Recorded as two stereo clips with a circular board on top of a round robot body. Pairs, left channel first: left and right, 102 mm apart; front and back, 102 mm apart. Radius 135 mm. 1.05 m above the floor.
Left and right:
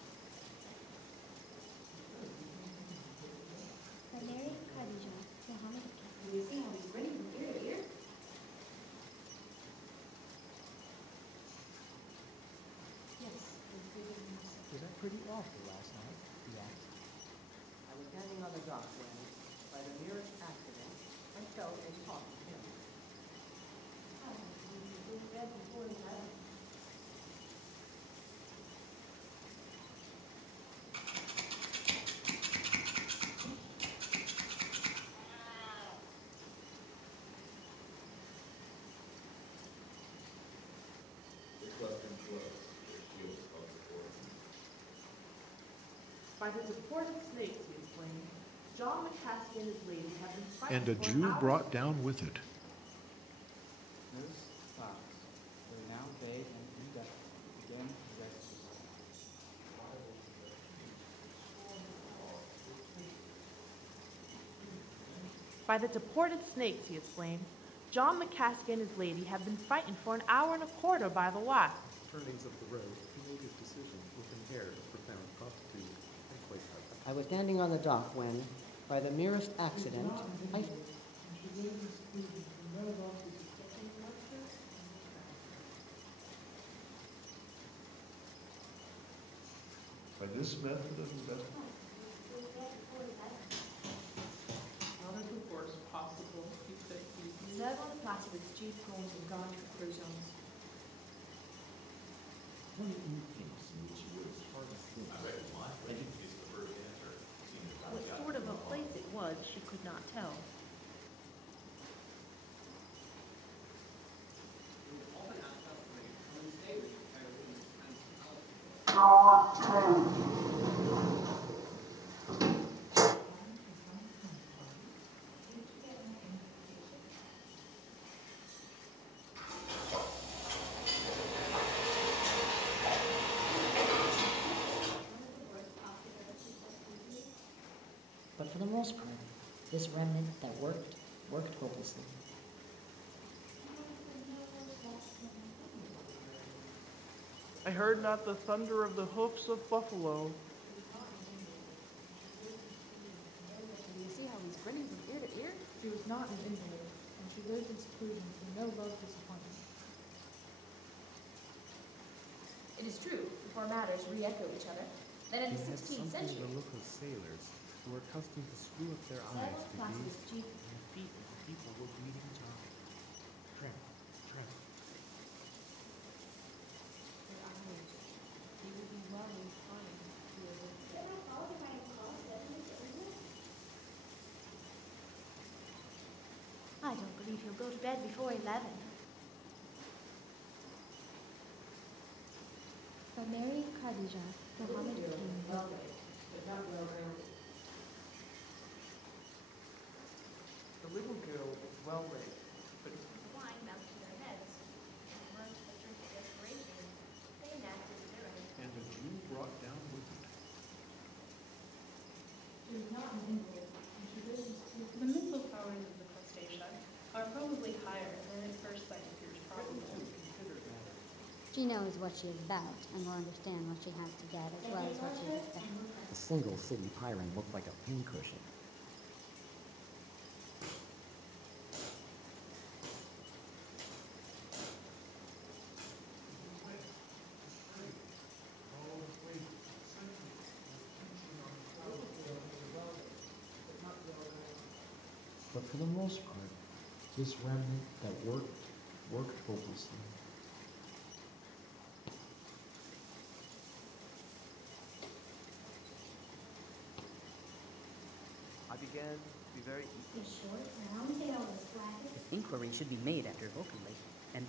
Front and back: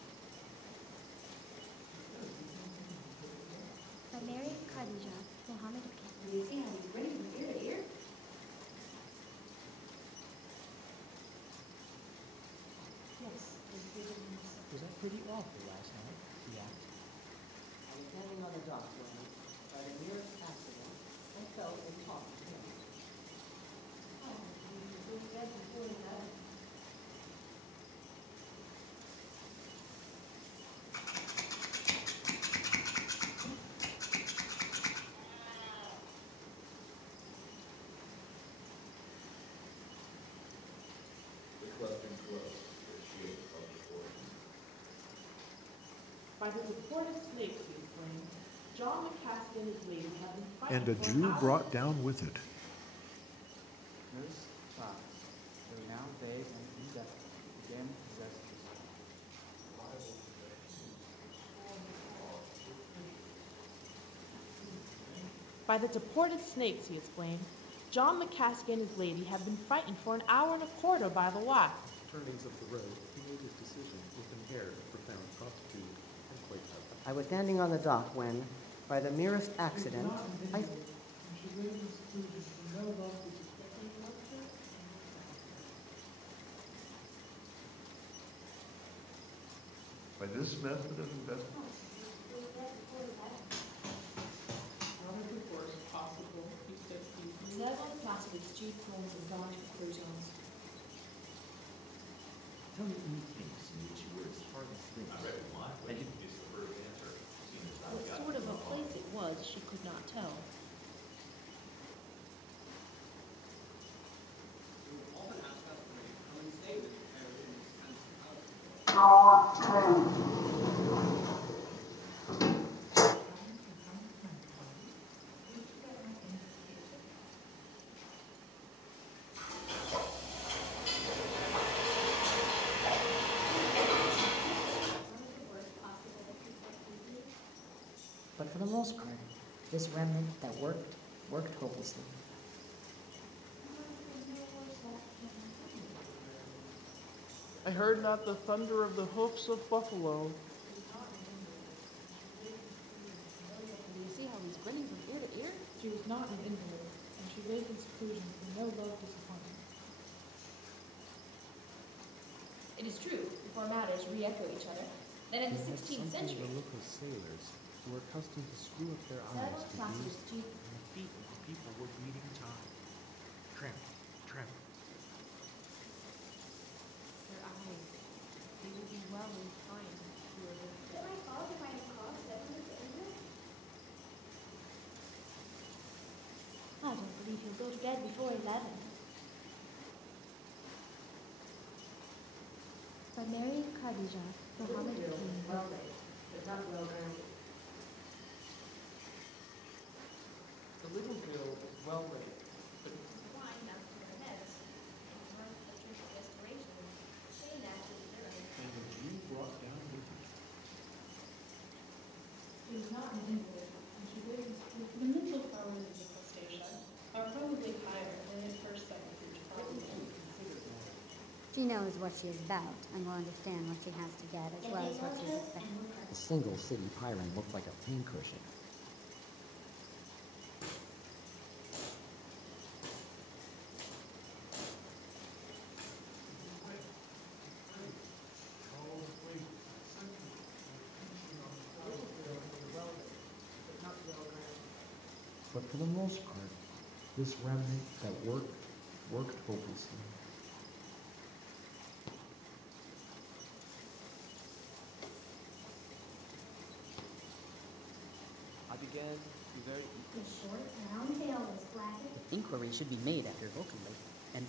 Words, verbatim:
Valeria Khadija Mohammed. Yes. Was that pretty awful last night? He asked. I was having another doctor in by the nearest accident. I fell and talked to him. Oh, you read before the letter. The clustering close, their shields held before him. By the support of snakes, he explained, John McCaskey and his lady have been fighting. And a Jew brought down with it. Nurse Fox, though now vague and indefinite, again possessed her soul. The Bible says peace, storm and fog were plenty. By the deported snakes, he explained, John McCaskey and his lady have been fighting for an hour and a quarter by the lot. Turnings of the road, he made his decision with an air of profound promptitude and quite proud. I was standing on the dock when, by the merest accident, I... By this method of investment? Not at the worst possible, he said feebly. Several Placidus stew prawns and garnished with croutons. Tell me anything, Snooze. You were as hard as things. I reckon my question gets the first answer. What sort of a place it was, she could not tell. You've often asked us where you come and stay with your heroine, Miss Hanson Alford. But for the most part, this remnant that worked, worked hopelessly. I heard not the thunder of the hoofs of buffalo. Do you see how he's grinning from ear to ear? She was not an invalid, and she lived in seclusion through no love disappointment. It is true, before matters re-echo each other, that in the sixteenth century... They had something the look of sailors who were accustomed to screw up their eyes to gaze in the feet while people were beating time. Tramp, tramp. Her eyes. They will be well in time to cure her. Is it my fault if I am called suddenly to England? I don't believe he'll go to bed before eleven. By Mary Khadija Mohammed King. Well made, but not well grounded. The little girl was well raised, but... As the wine mounted to their heads, they weren't a drink of desperation. Pain acted alluring. And a Jew brought down with it. She was not an invalid, and she lived in seclusion. The mental powers of the crustacea are probably higher than at first sight appears probable. Considered matters. She knows what she is about and will understand what she has to get as well as what she is expecting. A single city pyron looked like a pincushion. The wit, the praise, and all the waves of sentiment were tension on the clouds. The little girl was well raised, but not well grounded. But for the most part, this remnant that worked, worked hopelessly. I began to be very eager. His short, round tail was flattened. If inquiry should be made after Oakenlake, and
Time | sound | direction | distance
1.9 | a man speaking | 45° right | 6.5 m
4.1 | a woman speaking | 90° left | 1.1 m
6.2 | a woman speaking | 30° right | 4.5 m
13.2 | a woman speaking | 110° left | 1.5 m
14.7 | a man speaking | 145° left | 0.7 m
17.9 | a man speaking | 15° right | 1.9 m
24.2 | a woman speaking | 15° right | 6 m
30.9 | scissors | 60° right | 1.3 m
35.1 | a cat meowing | straight behind | 2.5 m
41.6 | a man speaking | 45° left | 4 m
46.4 | a woman speaking | 155° right | 1.9 m
50.7 | a man speaking | 20° right | 0.7 m
54.1 | a man speaking | 130° left | 1.2 m
59.6 | a man speaking | 75° right | 4.5 m
65.7 | a woman speaking | 15° right | 0.6 m
71.8 | a man speaking | 40° left | 1.2 m
77.0 | a man speaking | 65° left | 0.7 m
79.7 | a woman speaking | 55° left | 2 m
83.6 | a woman speaking | 35° left | 2.5 m
90.2 | a man speaking | 105° right | 1.5 m
91.5 | a woman speaking | 35° right | 5.5 m
93.5 | running footsteps | 75° right | 4 m
95.0 | a woman speaking | 5° left | 1.8 m
97.5 | a woman speaking | 165° right | 2.5 m
102.7 | a man speaking | 95° right | 1.3 m
105.1 | a man speaking | 35° left | 4 m
107.9 | a woman speaking | 160° left | 1.2 m
114.8 | a man speaking | 5° right | 6.5 m
118.9 | a sliding door | 45° right | 0.6 m
123.2 | a woman speaking | 80° right | 7 m
129.3 | frying | 25° right | 6 m
135.0 | a woman speaking | 45° right | 5.5 m
138.4 | a man speaking | 120° right | 1.1 m
143.6 | a woman speaking | 50° right | 4 m
147.7 | a woman speaking | 20° right | 0.6 m
150.6 | a woman speaking | 75° right | 6.5 m
153.9 | a woman speaking | 140° left | 0.9 m
155.8 | a woman speaking | 150° left | 1.3 m
162.8 | a woman speaking | 145° right | 1.6 m
165.5 | a man speaking | 150° right | 0.6 m
169.3 | a woman speaking | 125° left | 1.0 m
170.6 | a man speaking | 85° left | 0.8 m
177.3 | a woman speaking | 80° right | 1.1 m
180.8 | a woman speaking | 80° right | 6 m
186.8 | a woman speaking | 175° left | 1.1 m
193.2 | a woman speaking | 50° right | 0.9 m
194.6 | a woman speaking | 75° right | 4.5 m
200.8 | a woman speaking | 30° left | 1.5 m
203.1 | a woman speaking | 10° right | 2.5 m
208.6 | a man speaking | 175° left | 1.5 m
212.6 | a woman speaking | 50° left | 4.5 m
214.9 | a woman speaking | 170° left | 2.5 m
219.6 | a man speaking | 170° left | 1.8 m
221.5 | a woman speaking | 130° left | 0.7 m
224.6 | a woman speaking | 40° left | 2.5 m
226.1 | a man speaking | 35° right | 0.8 m
230.6 | a dropped coin | 40° right | 4.5 m
236.3 | a man speaking | 40° right | 5 m
241.8 | a woman speaking | 115° right | 1.6 m
245.5 | a man speaking | 125° left | 1.0 m
252.1 | a rattle | 50° left | 0.5 m
258.7 | a man speaking | 150° left | 0.6 m
260.1 | a woman speaking | 65° right | 5 m
262.1 | a man speaking | 145° right | 0.6 m